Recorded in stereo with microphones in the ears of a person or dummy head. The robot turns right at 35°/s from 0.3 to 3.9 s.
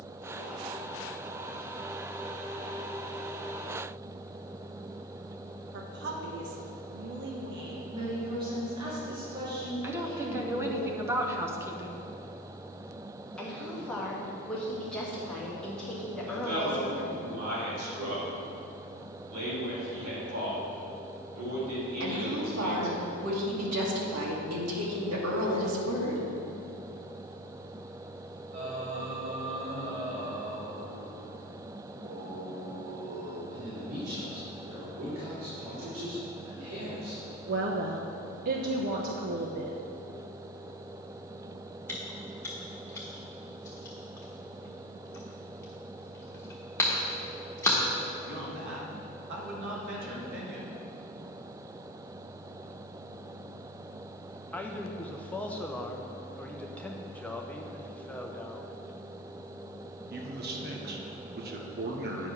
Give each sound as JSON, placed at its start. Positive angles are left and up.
{"t": 5.7, "sound": "a woman speaking", "side_deg": -60, "distance_m": 1.2}
{"t": 7.9, "sound": "a woman speaking", "side_deg": -25, "distance_m": 2.5}
{"t": 9.8, "sound": "a woman speaking", "side_deg": -10, "distance_m": 0.6}
{"t": 13.4, "sound": "a woman speaking", "side_deg": 5, "distance_m": 2.0}
{"t": 16.3, "sound": "a man speaking", "side_deg": -85, "distance_m": 3.0}
{"t": 22.0, "sound": "a woman speaking", "side_deg": -85, "distance_m": 2.5}
{"t": 28.5, "sound": "singing", "side_deg": -35, "distance_m": 1.8}
{"t": 33.5, "sound": "a man speaking", "side_deg": -80, "distance_m": 3.0}
{"t": 37.5, "sound": "a woman speaking", "side_deg": -50, "distance_m": 0.9}
{"t": 41.9, "sound": "chewing", "side_deg": 15, "distance_m": 1.3}
{"t": 48.2, "sound": "a man speaking", "side_deg": -60, "distance_m": 2.0}
{"t": 54.5, "sound": "a man speaking", "side_deg": 5, "distance_m": 0.9}
{"t": 60.1, "sound": "a man speaking", "side_deg": -50, "distance_m": 0.8}